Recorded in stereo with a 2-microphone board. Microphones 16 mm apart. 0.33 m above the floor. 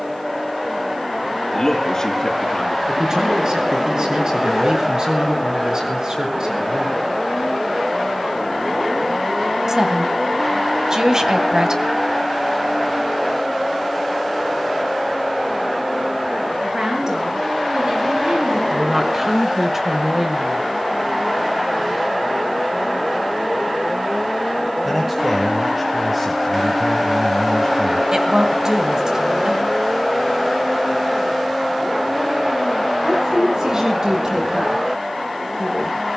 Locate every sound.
1.5 s a man speaking: 35° left (ahead or behind), 5 m
2.9 s a man speaking: 55° right (ahead or behind), 5.5 m
9.7 s a woman speaking: 45° right (ahead or behind), 2 m
16.6 s a woman speaking: 40° right (ahead or behind), 5.5 m
18.7 s a woman speaking: 20° right (ahead or behind), 1.5 m
24.8 s a man speaking: centre (ahead or behind), 2 m
28.1 s a woman speaking: 50° right (ahead or behind), 2.5 m
33.0 s a woman speaking: 50° right (ahead or behind), 9 m